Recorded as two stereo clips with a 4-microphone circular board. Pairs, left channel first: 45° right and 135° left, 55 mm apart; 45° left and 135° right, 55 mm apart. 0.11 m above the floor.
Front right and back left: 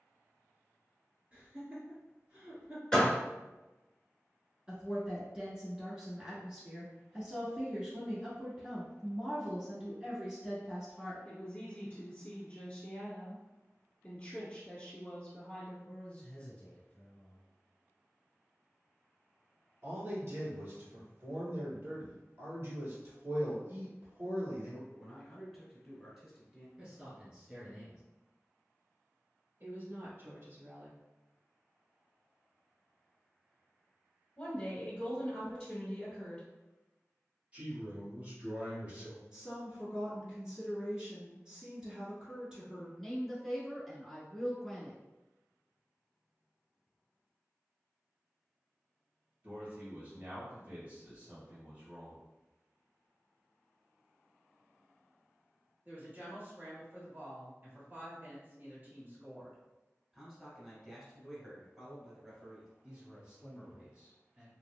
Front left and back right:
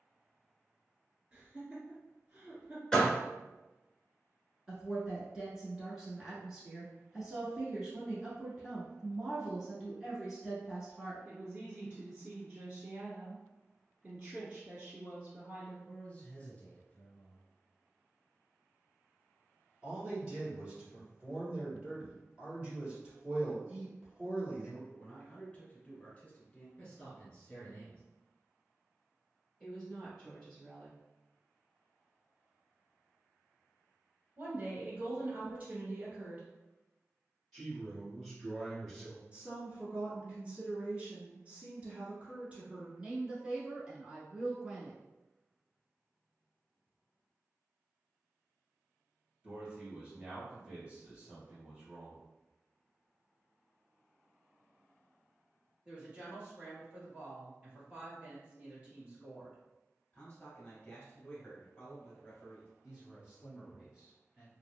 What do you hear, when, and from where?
1.3 s laughter: 170° left, 1.7 m
2.9 s a door slam: straight ahead, 1.0 m
4.7 s a woman speaking: 170° left, 1.1 m
11.2 s a woman speaking: 85° right, 1.3 m
15.9 s a man speaking: straight ahead, 1.3 m
19.8 s a man speaking: 155° left, 1.9 m
24.9 s a man speaking: 60° left, 1.5 m
26.8 s a man speaking: 90° left, 1.5 m
29.6 s a woman speaking: 140° left, 2.0 m
34.4 s a woman speaking: 110° right, 1.4 m
37.5 s a man speaking: 140° left, 1.6 m
39.3 s a woman speaking: 165° right, 1.4 m
43.0 s a woman speaking: 130° right, 1.1 m
49.4 s a man speaking: 175° left, 2.0 m
55.9 s a woman speaking: 165° left, 1.9 m
60.1 s a man speaking: 70° left, 1.3 m
62.8 s a man speaking: straight behind, 1.7 m